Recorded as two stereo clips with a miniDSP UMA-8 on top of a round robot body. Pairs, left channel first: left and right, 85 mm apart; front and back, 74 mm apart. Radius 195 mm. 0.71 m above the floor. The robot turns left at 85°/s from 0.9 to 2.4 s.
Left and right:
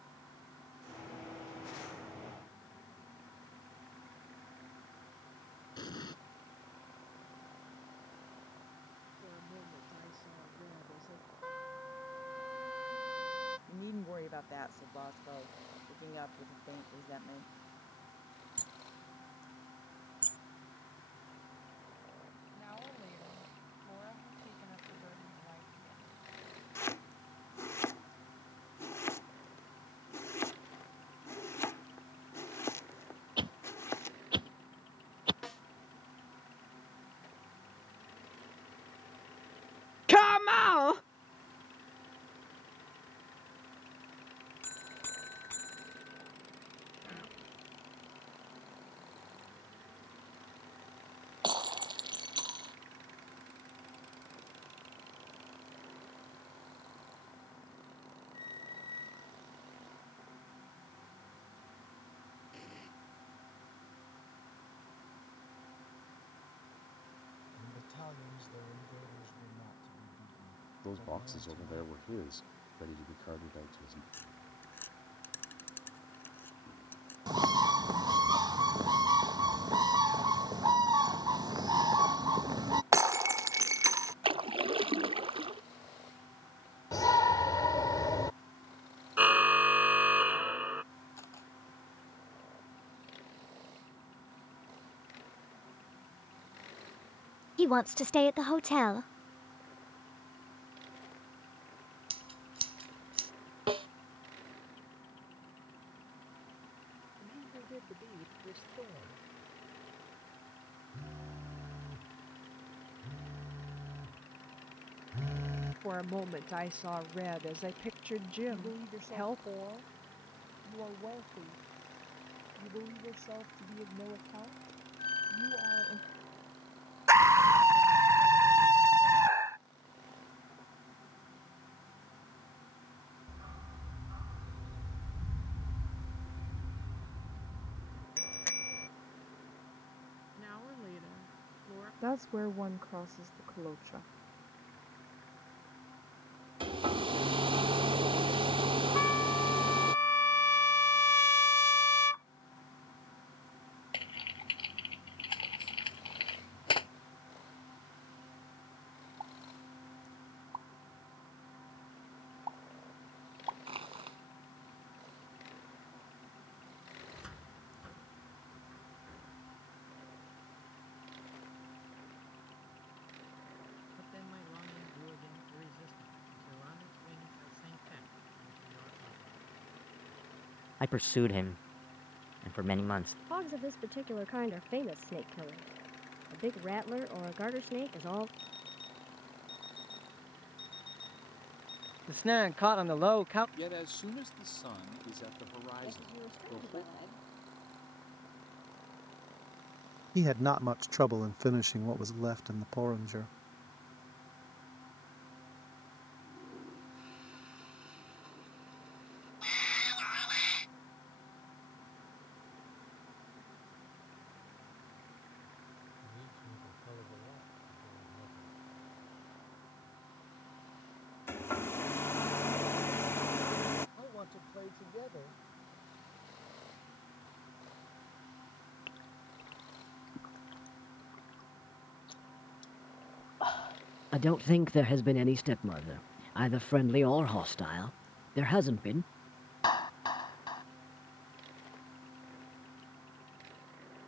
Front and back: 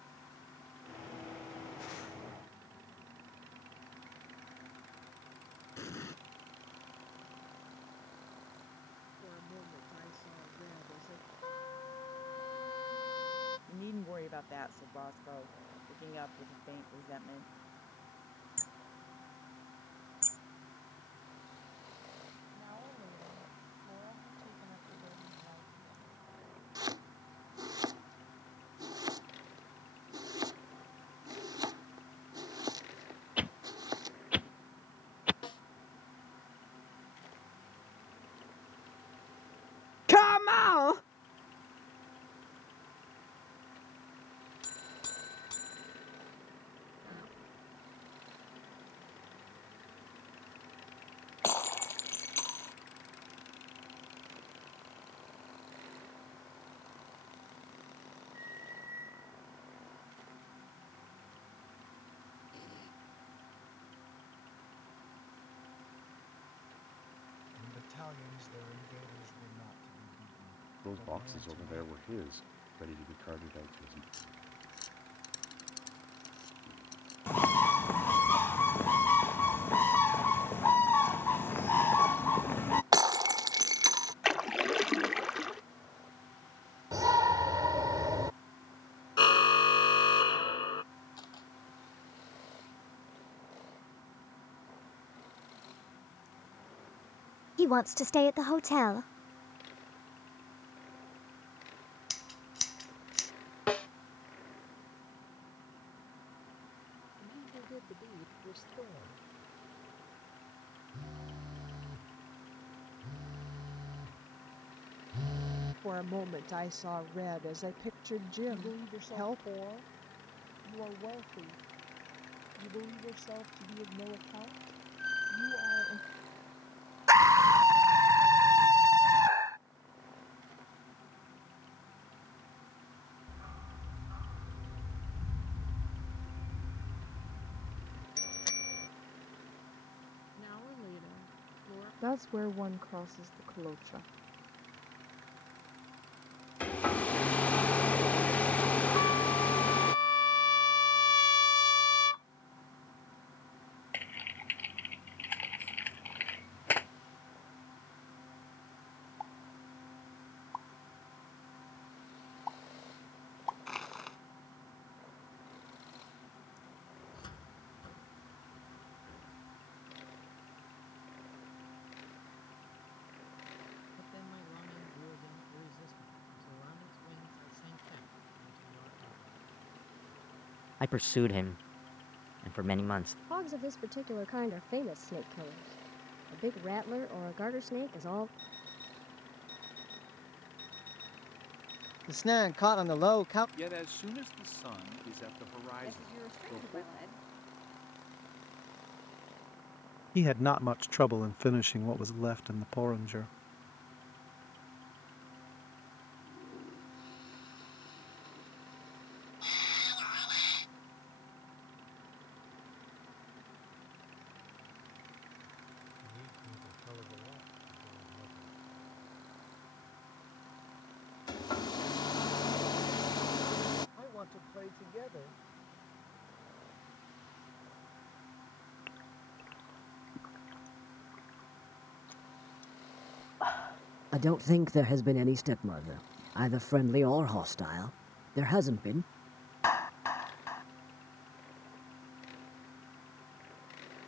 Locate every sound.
5.8 s an explosion: 55° left
9.2 s a woman speaking: 50° right
11.4 s a trumpet: 10° right
13.7 s a woman speaking: 45° left
18.6 s hammering: 120° right
22.5 s a woman speaking: 160° left
26.8 s chopping: 150° left
33.4 s a whoosh: 110° right
35.4 s a snare drum: 5° left
40.1 s a shout: 15° left
44.6 s a buzzer: 25° left
47.0 s whispering: 165° left
51.4 s breaking glass: 60° right
58.3 s a squeak: 120° left
62.5 s an explosion: 5° left
67.5 s a man speaking: 90° left
70.8 s a man speaking: 110° left
74.1 s tapping: 25° left
77.3 s a bird: 60° right
82.9 s breaking glass: 145° right
84.2 s a splash: 95° right
86.9 s a shout: 140° left
89.2 s a car horn: 20° right
91.2 s a camera shutter: 30° left
97.6 s a woman speaking: 20° left
102.1 s scissors: 90° right
103.7 s a snare drum: 75° right
107.2 s a woman speaking: 15° right
110.9 s a phone buzzing: 150° right
115.8 s a woman speaking: 165° right
118.5 s a woman speaking: 30° right
125.0 s a squeak: 95° left
127.1 s a scream: 140° right
133.3 s a dog barking: 135° right
138.2 s a bicycle bell: 25° left
140.3 s a woman speaking: 10° right
142.0 s a woman speaking: 140° right
146.6 s a hair dryer: 70° right
148.9 s a trumpet: 30° left
153.9 s typing on a keyboard: 65° left
159.2 s a pop: 80° right
163.7 s crushing: 85° right
167.0 s a cupboard door: 10° right
174.0 s a man speaking: 15° right
180.8 s a man speaking: 45° left
183.3 s a woman speaking: 150° right
188.4 s an alarm clock: 70° left
192.1 s a man speaking: 20° right
193.6 s a man speaking: 65° left
195.8 s a woman speaking: 80° left
200.2 s a man speaking: 55° right
206.2 s a toilet flushing: 10° right
209.4 s a shout: 10° left
216.0 s a man speaking: 105° left
221.3 s a hair dryer: 25° left
224.0 s a man speaking: 70° left
228.9 s a gasp: 65° left
234.1 s a man speaking: 160° left
239.6 s a clap: 55° left